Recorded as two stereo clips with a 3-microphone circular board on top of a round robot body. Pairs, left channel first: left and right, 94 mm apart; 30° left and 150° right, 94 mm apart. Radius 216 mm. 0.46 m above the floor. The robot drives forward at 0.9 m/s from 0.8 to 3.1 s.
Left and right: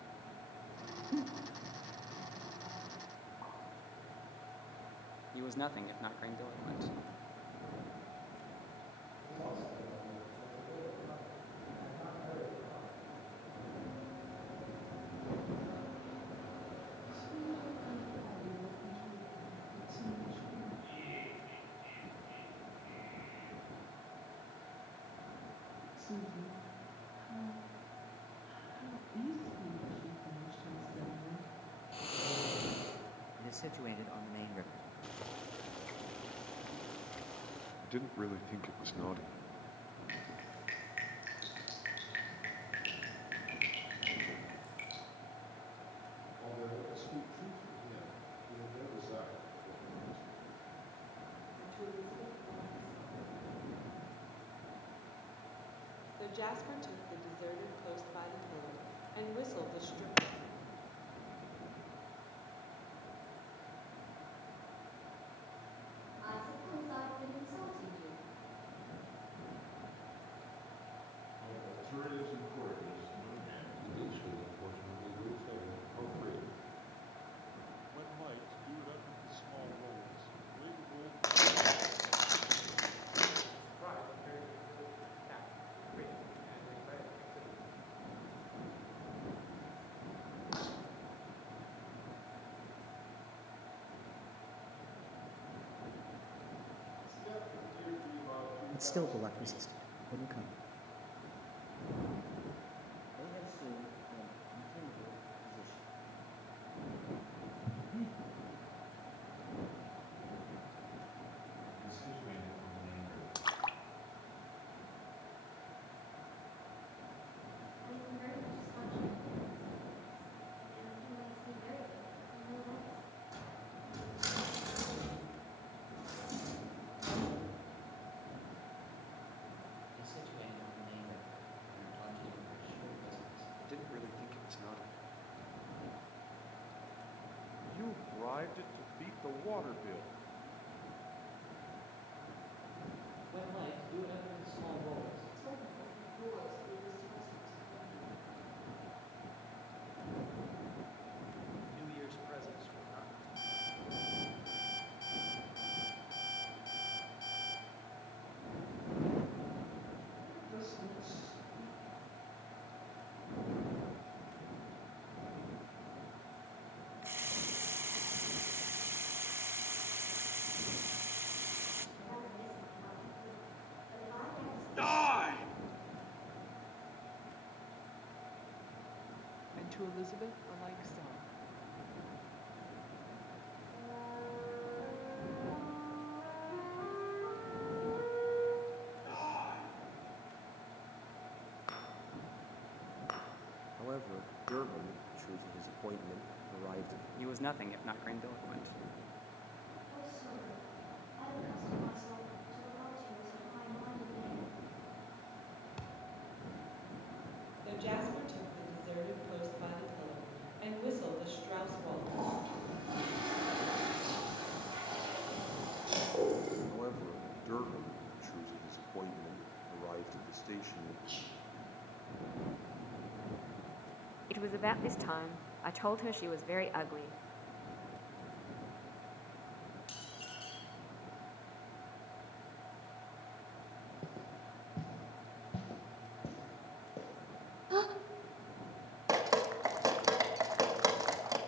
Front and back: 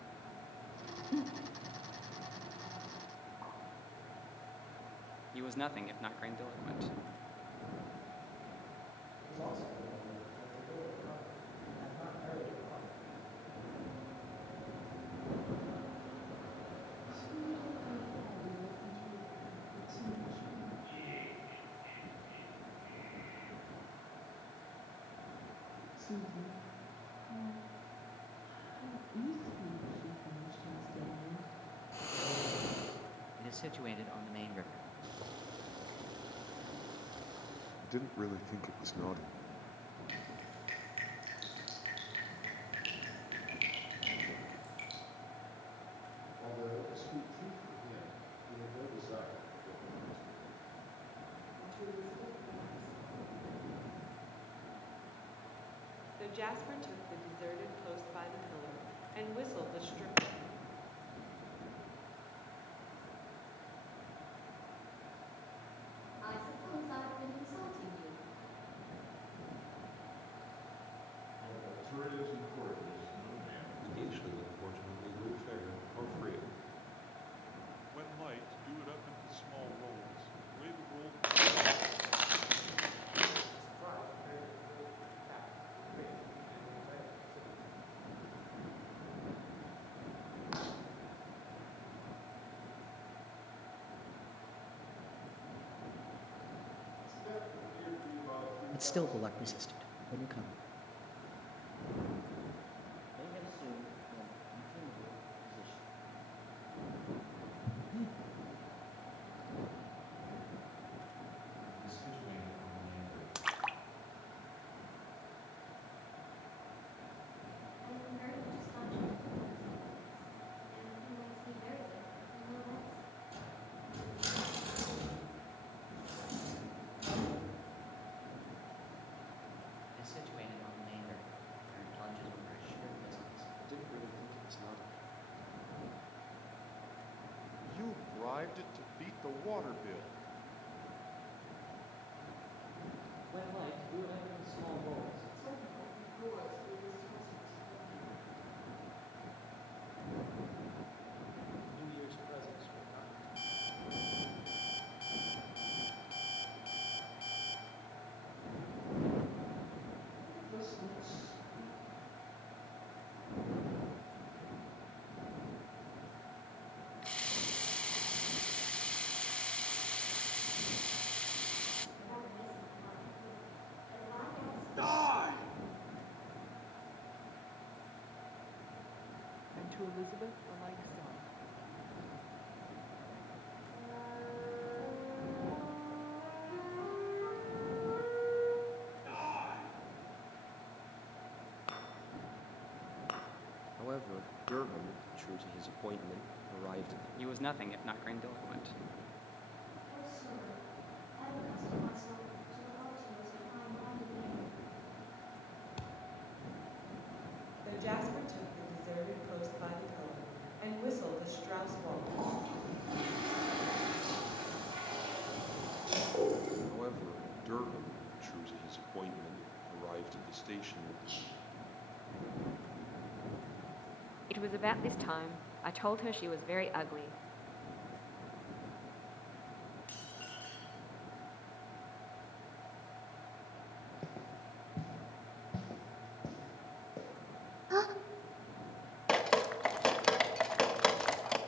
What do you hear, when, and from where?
1.1 s a giggle: 40° right, 1.4 m; by 1.2 s 45° right, 1.3 m
3.4 s a pop: 125° left, 5.5 m
5.3 s a man speaking: 110° left, 0.9 m
9.2 s a man speaking: 60° right, 6 m
13.8 s running footsteps: 150° left, 1.4 m; by 18.1 s 140° left, 4 m
17.1 s a woman speaking: 105° right, 8.5 m
20.8 s laughter: 95° right, 5.5 m
26.0 s a woman speaking: 5° right, 1.5 m
31.9 s snoring: 90° left, 3 m
33.4 s a man speaking: 100° left, 1.0 m
35.0 s boiling: 170° left, 1.4 m
37.8 s a man speaking: 30° left, 0.7 m
40.1 s dripping: 160° right, 4 m
46.4 s a man speaking: 115° right, 8.5 m
51.6 s a woman speaking: 160° right, 2.5 m
56.2 s a woman speaking: 130° left, 2 m
60.2 s a clap: 165° left, 1.1 m
66.2 s a woman speaking: 45° right, 6.5 m
71.4 s a man speaking: 120° right, 9.5 m
73.8 s a man speaking: 65° right, 2.5 m
77.9 s a man speaking: 70° right, 1.4 m
81.2 s tearing paper: 140° left, 1.4 m
83.5 s a man speaking: 160° left, 3.5 m
90.5 s writing: 135° left, 2.5 m
97.0 s a man speaking: 65° left, 6 m
98.7 s a man speaking: 55° right, 0.8 m
103.2 s a man speaking: 140° left, 1.6 m
107.7 s breathing: 10° left, 0.5 m
111.7 s a man speaking: 20° left, 4.5 m
113.3 s a splash: 125° left, 0.7 m
117.8 s a woman speaking: 45° right, 5.5 m
123.3 s a cupboard door: 140° right, 7 m
129.9 s a man speaking: 70° right, 4 m
133.6 s a man speaking: 170° right, 1.9 m
137.7 s a man speaking: 110° left, 1.2 m
143.3 s a man speaking: 110° right, 2.0 m
145.4 s a woman speaking: 35° right, 8 m
151.7 s a man speaking: 5° left, 2.0 m
153.4 s an alarm clock: 50° left, 1.3 m
160.2 s a woman speaking: 120° right, 9 m
167.0 s a running tap: 40° right, 0.7 m
172.0 s a woman speaking: 45° left, 4 m
174.8 s a shout: 170° left, 1.7 m
179.6 s a woman speaking: 160° left, 0.9 m
183.7 s a flute: 110° right, 9.5 m
189.0 s a shout: 135° left, 4.5 m
191.7 s a chime: 40° left, 1.6 m
193.8 s a man speaking: 70° right, 0.8 m
197.2 s a man speaking: 85° left, 0.8 m
199.9 s a woman speaking: 130° right, 7.5 m
205.8 s a thud: 10° left, 0.7 m
207.7 s a woman speaking: 95° right, 4 m
212.1 s a toilet flushing: 120° right, 3.5 m
216.7 s a man speaking: 125° left, 1.5 m
221.1 s whispering: 120° right, 5.5 m
224.3 s a woman speaking: 80° left, 0.8 m
229.9 s dishes clattering: 100° left, 2 m
234.0 s footsteps: 55° right, 0.6 m; by 237.1 s 80° left, 2.5 m
237.7 s a gasp: 100° right, 0.7 m
239.1 s dripping: 50° right, 1.5 m